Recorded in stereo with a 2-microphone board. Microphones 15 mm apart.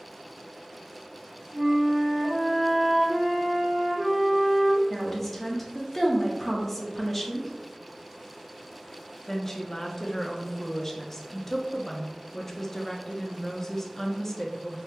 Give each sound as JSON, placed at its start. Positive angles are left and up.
{"t": 1.5, "sound": "a flute", "side_deg": -20, "distance_m": 1.8}
{"t": 4.9, "sound": "a woman speaking", "side_deg": 5, "distance_m": 1.0}
{"t": 9.3, "sound": "a woman speaking", "side_deg": 20, "distance_m": 0.6}